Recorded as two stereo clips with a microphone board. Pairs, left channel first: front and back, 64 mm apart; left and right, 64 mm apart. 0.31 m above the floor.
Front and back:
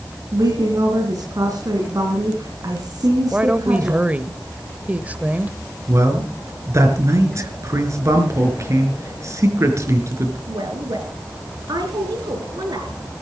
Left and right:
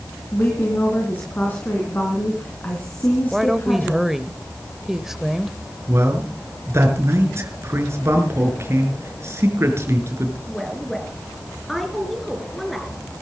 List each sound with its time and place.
0.3 s a woman speaking: 150° left, 3.5 m
3.3 s a woman speaking: 165° right, 0.9 m
5.9 s a man speaking: 135° right, 5 m
10.5 s a woman speaking: straight behind, 4 m